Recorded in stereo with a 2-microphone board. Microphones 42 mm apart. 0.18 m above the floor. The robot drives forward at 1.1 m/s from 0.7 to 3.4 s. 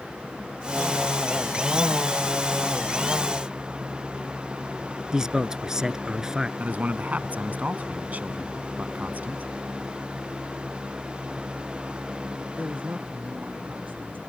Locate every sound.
5.1 s a man speaking: 15° right (ahead or behind)
6.6 s a man speaking: 35° right (ahead or behind)
12.5 s a man speaking: 40° right (ahead or behind)